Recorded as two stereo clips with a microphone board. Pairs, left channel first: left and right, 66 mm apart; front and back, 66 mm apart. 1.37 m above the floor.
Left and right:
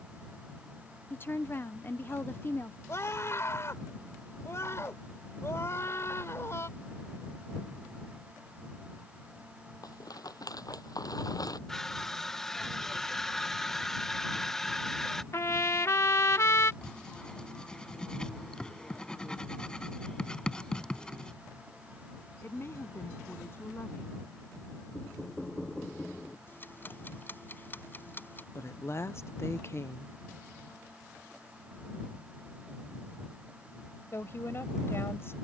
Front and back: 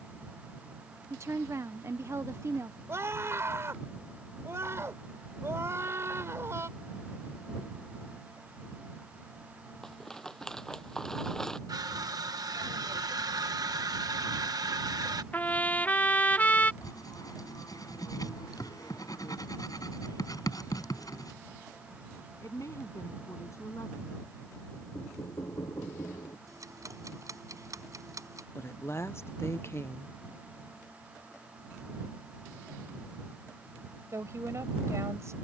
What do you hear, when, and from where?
1.1 s a woman speaking: 140° left
2.9 s a scream: 135° left
9.8 s a rattle: 85° left
11.7 s crushing: 175° left
15.3 s a trumpet: 60° left
16.8 s writing: 15° left
22.4 s a woman speaking: 40° left
24.9 s knocking: 15° left
26.5 s ticking: 150° left
28.6 s a woman speaking: 45° left
34.1 s a woman speaking: 140° left